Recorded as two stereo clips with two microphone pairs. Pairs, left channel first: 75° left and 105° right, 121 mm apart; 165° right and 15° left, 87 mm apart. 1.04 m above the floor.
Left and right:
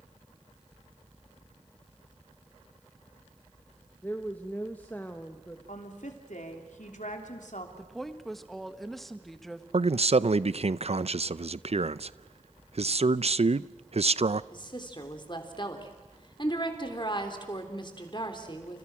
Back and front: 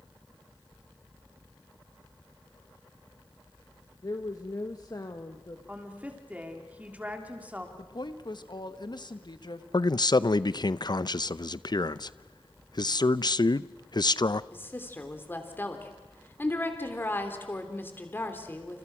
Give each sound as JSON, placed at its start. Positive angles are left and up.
{"t": 4.0, "sound": "a woman speaking", "azimuth_deg": 150, "distance_m": 1.3}
{"t": 5.7, "sound": "a woman speaking", "azimuth_deg": 90, "distance_m": 3.0}
{"t": 7.8, "sound": "a woman speaking", "azimuth_deg": 165, "distance_m": 1.6}
{"t": 9.7, "sound": "a man speaking", "azimuth_deg": -130, "distance_m": 0.6}
{"t": 14.5, "sound": "a woman speaking", "azimuth_deg": 130, "distance_m": 3.5}